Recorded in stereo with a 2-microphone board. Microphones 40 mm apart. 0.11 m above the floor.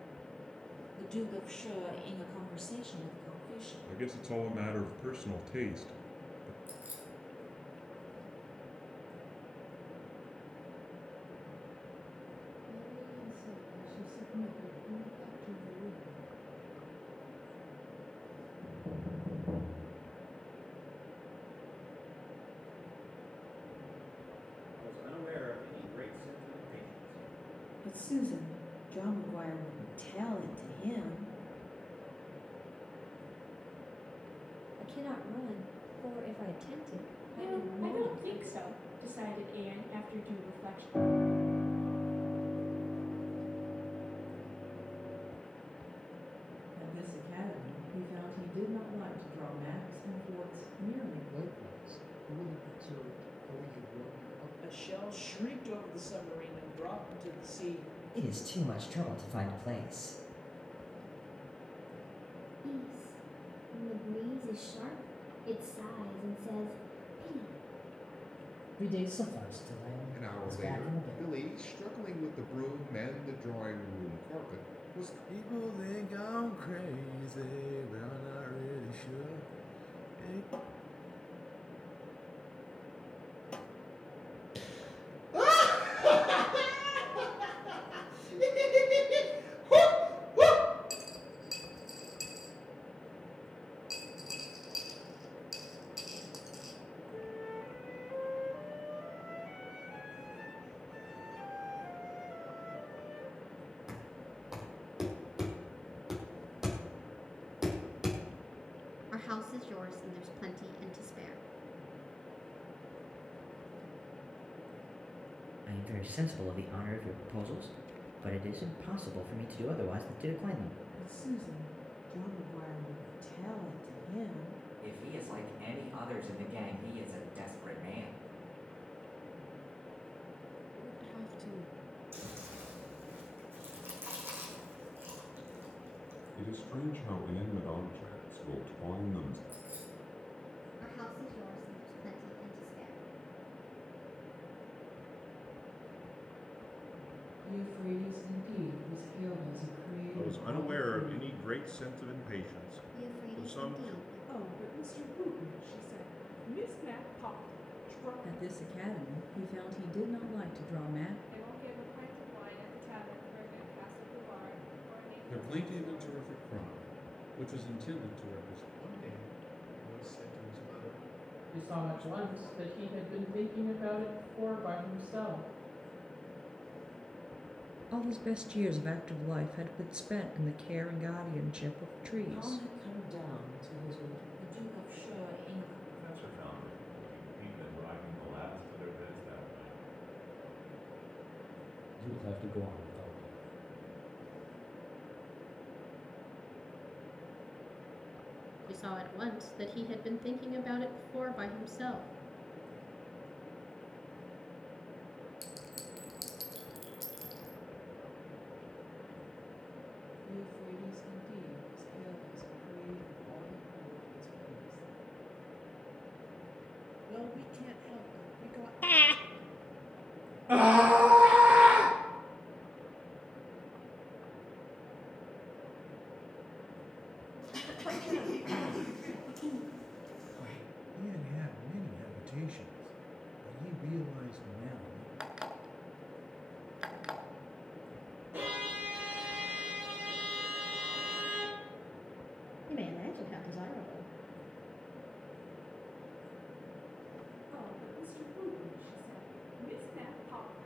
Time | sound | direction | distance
1.0 | a woman speaking | 20° left (ahead or behind) | 2.5 m
3.9 | a man speaking | 15° right (ahead or behind) | 1.4 m
6.7 | keys jangling | 40° right (ahead or behind) | 2.5 m
12.7 | a woman speaking | 55° right (ahead or behind) | 2.5 m
18.6 | knocking | 60° right (ahead or behind) | 7.5 m
24.8 | a man speaking | 65° right (ahead or behind) | 7 m
27.8 | a woman speaking | 45° left (ahead or behind) | 3 m
34.8 | a woman speaking | 15° right (ahead or behind) | 3 m
37.4 | a woman speaking | 70° right (ahead or behind) | 4.5 m
40.9 | a piano | 15° left (ahead or behind) | 4.5 m
46.8 | a woman speaking | 80° right | 8 m
51.3 | a man speaking | 35° right (ahead or behind) | 1.6 m
54.6 | a woman speaking | 15° left (ahead or behind) | 3 m
58.1 | a man speaking | 5° left (ahead or behind) | 3.5 m
62.6 | a woman speaking | 30° right (ahead or behind) | 1.9 m
68.8 | a man speaking | 40° left (ahead or behind) | 2.5 m
70.1 | a man speaking | 25° left (ahead or behind) | 1.8 m
75.3 | singing | 25° left (ahead or behind) | 0.8 m
80.5 | a cupboard door | 25° left (ahead or behind) | 0.7 m
84.5 | laughter | 5° left (ahead or behind) | 3 m
90.9 | a dropped coin | 5° right (ahead or behind) | 2 m
97.1 | a flute | 15° right (ahead or behind) | 3 m
103.9 | knocking | 10° right (ahead or behind) | 3 m
109.1 | a woman speaking | 15° right (ahead or behind) | 1.2 m
115.7 | a man speaking | 45° right (ahead or behind) | 2 m
121.0 | a woman speaking | 30° left (ahead or behind) | 3.5 m
124.8 | a man speaking | 45° right (ahead or behind) | 5.5 m
130.7 | a woman speaking | 10° left (ahead or behind) | 1.2 m
132.1 | chewing | 75° right (ahead or behind) | 4.5 m
136.4 | a man speaking | 55° left (ahead or behind) | 3 m
139.5 | keys jangling | 75° right (ahead or behind) | 7.5 m
140.8 | a woman speaking | 15° left (ahead or behind) | 2.5 m
147.4 | a woman speaking | 70° right (ahead or behind) | 5 m
150.2 | a man speaking | 25° left (ahead or behind) | 1.4 m
152.9 | a woman speaking | 10° left (ahead or behind) | 1.8 m
154.3 | a woman speaking | 40° left (ahead or behind) | 2.5 m
158.2 | a woman speaking | 10° left (ahead or behind) | 1.4 m
161.3 | a woman speaking | 60° right (ahead or behind) | 3.5 m
165.3 | a man speaking | 20° left (ahead or behind) | 1.9 m
168.7 | a man speaking | 20° left (ahead or behind) | 4.5 m
171.5 | a woman speaking | 55° right (ahead or behind) | 5 m
177.9 | a woman speaking | 25° right (ahead or behind) | 1.3 m
182.3 | a woman speaking | 15° right (ahead or behind) | 3.5 m
184.4 | a woman speaking | 55° right (ahead or behind) | 6.5 m
185.9 | a man speaking | 70° right (ahead or behind) | 7 m
192.0 | a man speaking | 20° left (ahead or behind) | 3 m
198.7 | a woman speaking | 10° right (ahead or behind) | 1.2 m
205.4 | a clink | centre (ahead or behind) | 1.4 m
210.2 | a woman speaking | 20° left (ahead or behind) | 2 m
217.1 | a woman speaking | 25° right (ahead or behind) | 1.6 m
218.8 | breathing | 55° left (ahead or behind) | 0.6 m
220.5 | a scream | 55° right (ahead or behind) | 5.5 m
227.4 | throat clearing | 15° left (ahead or behind) | 3 m
231.0 | a man speaking | 30° right (ahead or behind) | 1.5 m
235.2 | an alarm clock | 20° right (ahead or behind) | 0.9 m
238.3 | a violin | 75° right (ahead or behind) | 6 m
242.7 | a woman speaking | 45° left (ahead or behind) | 2.5 m
247.5 | a woman speaking | 55° right (ahead or behind) | 7.5 m